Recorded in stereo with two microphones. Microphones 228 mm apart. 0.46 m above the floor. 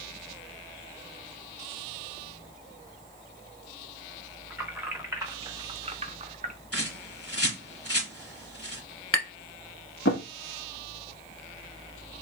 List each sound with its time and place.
4.5 s keys jangling: 5° right (ahead or behind), 1.1 m; by 6.6 s 35° right (ahead or behind), 0.5 m
6.7 s a bird: 85° left, 1.0 m
9.1 s tapping: 65° left (ahead or behind), 0.7 m